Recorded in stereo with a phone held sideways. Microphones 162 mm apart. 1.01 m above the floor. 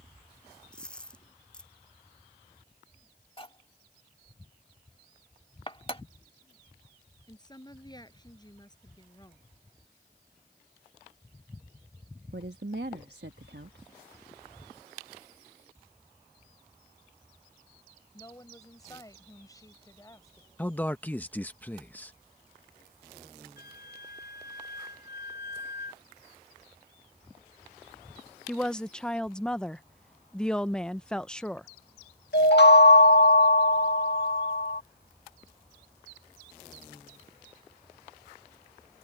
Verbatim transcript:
In some of the actions you must have been wrong. What is the matter? Said the Count. No one was in sight whom she could ask. How dark is this place? He was the child's mother, the old man felt sure.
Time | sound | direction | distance
0.7 | a dropped coin | 5° left (ahead or behind) | ?
3.4 | cutlery clinking | 30° left (ahead or behind) | ?
7.3 | a woman speaking | 25° left (ahead or behind) | ?
12.3 | a woman speaking | 80° right | ?
18.1 | a woman speaking | 20° left (ahead or behind) | ?
20.6 | a man speaking | 10° left (ahead or behind) | ?
23.6 | a flute | 75° left (ahead or behind) | ?
28.5 | a woman speaking | 5° left (ahead or behind) | ?
32.3 | a chime | 75° left (ahead or behind) | ?